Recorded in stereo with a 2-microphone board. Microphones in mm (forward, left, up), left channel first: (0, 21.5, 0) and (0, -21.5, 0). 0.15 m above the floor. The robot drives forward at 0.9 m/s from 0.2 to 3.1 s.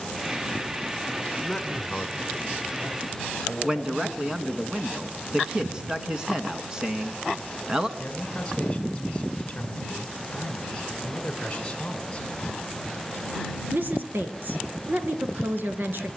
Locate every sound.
1.4 s a man speaking: 15° left (ahead or behind), 1.1 m; by 4.6 s 5° left (ahead or behind), 2 m
3.6 s a man speaking: 15° right (ahead or behind), 1.3 m
8.0 s a man speaking: 20° left (ahead or behind), 1.4 m
13.7 s a woman speaking: 55° right (ahead or behind), 2 m